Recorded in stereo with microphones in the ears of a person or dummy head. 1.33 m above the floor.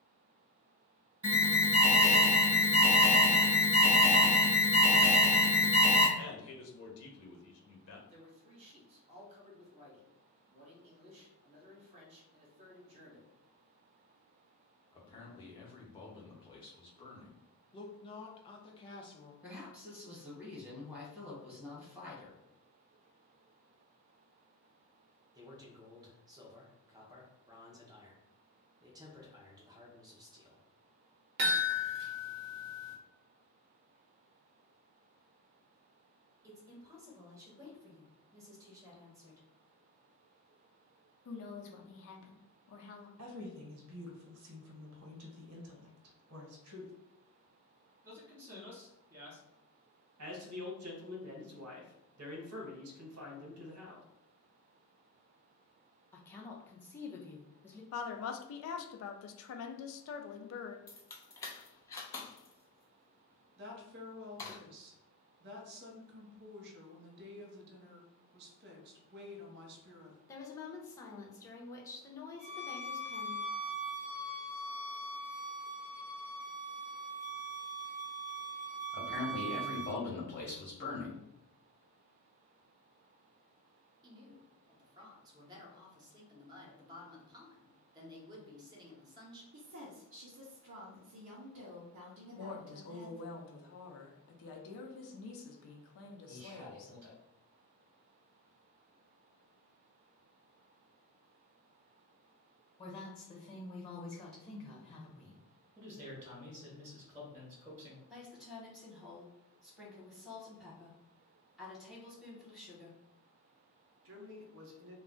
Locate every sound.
1.2 s an alarm: 20° right (ahead or behind), 1.6 m
6.2 s a man speaking: 65° left (ahead or behind), 1.1 m
8.1 s a man speaking: 35° right (ahead or behind), 1.1 m
14.9 s a man speaking: 25° left (ahead or behind), 0.8 m
17.7 s a woman speaking: 25° left (ahead or behind), 0.6 m
19.4 s a woman speaking: 10° right (ahead or behind), 1.3 m
25.4 s a man speaking: 15° right (ahead or behind), 0.6 m
31.4 s a chime: 55° right (ahead or behind), 0.8 m
36.4 s a woman speaking: 20° right (ahead or behind), 1.2 m
41.2 s a woman speaking: 65° left (ahead or behind), 0.8 m
43.2 s a woman speaking: 75° right (ahead or behind), 1.1 m
48.0 s a man speaking: 15° right (ahead or behind), 0.8 m
50.2 s a man speaking: 85° right, 1.1 m
56.1 s a woman speaking: 10° left (ahead or behind), 0.7 m
57.9 s a woman speaking: 70° left (ahead or behind), 0.5 m
60.9 s keys jangling: 15° left (ahead or behind), 0.5 m
63.6 s a woman speaking: 55° right (ahead or behind), 0.9 m
70.3 s a woman speaking: 15° left (ahead or behind), 0.8 m
72.4 s a violin: 30° right (ahead or behind), 1.2 m
78.9 s a man speaking: 40° left (ahead or behind), 1.0 m
84.0 s a woman speaking: 25° right (ahead or behind), 1.0 m
89.5 s a woman speaking: 60° right (ahead or behind), 0.6 m
92.3 s a woman speaking: 70° left (ahead or behind), 0.7 m
96.2 s a man speaking: 60° right (ahead or behind), 1.0 m
102.8 s a woman speaking: 30° left (ahead or behind), 1.0 m
105.8 s a man speaking: 10° right (ahead or behind), 1.2 m
108.1 s a woman speaking: 5° right (ahead or behind), 1.2 m
114.0 s a man speaking: 60° right (ahead or behind), 0.7 m